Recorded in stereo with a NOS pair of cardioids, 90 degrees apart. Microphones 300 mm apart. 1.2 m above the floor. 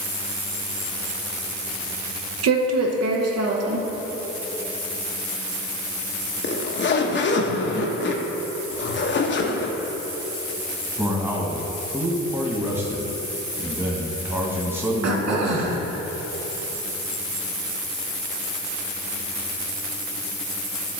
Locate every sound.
2.4 s a woman speaking: 55° right, 1.1 m
6.4 s a zipper: 40° left, 0.9 m
11.0 s a man speaking: 10° right, 1.4 m
15.0 s throat clearing: 65° right, 1.2 m